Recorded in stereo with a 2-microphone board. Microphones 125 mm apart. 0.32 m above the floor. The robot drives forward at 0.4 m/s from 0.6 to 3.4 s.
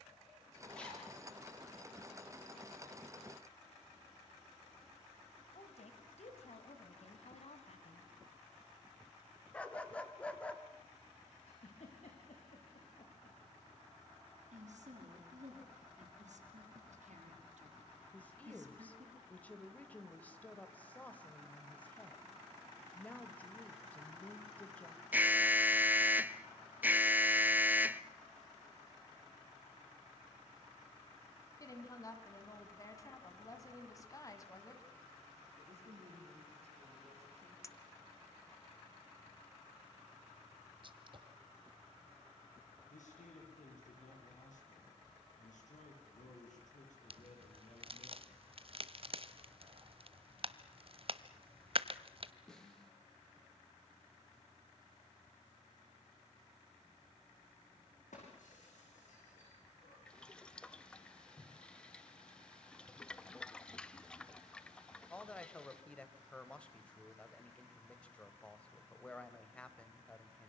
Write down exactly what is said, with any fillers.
Oh, Dick, do tell over again how it all happened. And so, look at this perfect character His ears, which had originally stood up saucily on his head, now drooped and winked dejectedly. Getting hung up in an old bear trap a blessing in disguise, was it? It was the medium between its people. This state of things did not last long, and strife rose twixt the red and white men. All that I shall repeat after her must be true, without any intermixture of falsehood. But where I may happen, without intending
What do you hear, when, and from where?
0.7 s a zipper: 10° left (ahead or behind), 4 m
5.5 s a woman speaking: 60° left (ahead or behind), 2.5 m
9.5 s a dog barking: 10° left (ahead or behind), 1.5 m
11.5 s a giggle: 60° left (ahead or behind), 5 m
14.5 s a woman speaking: 75° right (ahead or behind), 5 m
18.1 s a woman speaking: 10° left (ahead or behind), 1.7 m
25.1 s an alarm: 15° right (ahead or behind), 0.6 m
31.6 s a woman speaking: 25° left (ahead or behind), 3 m
35.6 s a woman speaking: 60° right (ahead or behind), 7 m
37.6 s a clink: 25° left (ahead or behind), 0.9 m
40.8 s a gunshot: 40° right (ahead or behind), 1.4 m
42.8 s a man speaking: 80° left, 7.5 m
47.1 s a crack: 50° right (ahead or behind), 0.9 m
52.5 s a snare drum: 5° left (ahead or behind), 3.5 m
58.1 s breaking glass: 75° left (ahead or behind), 9 m
60.1 s boiling: 5° left (ahead or behind), 0.6 m
65.1 s a man speaking: 10° left (ahead or behind), 1.8 m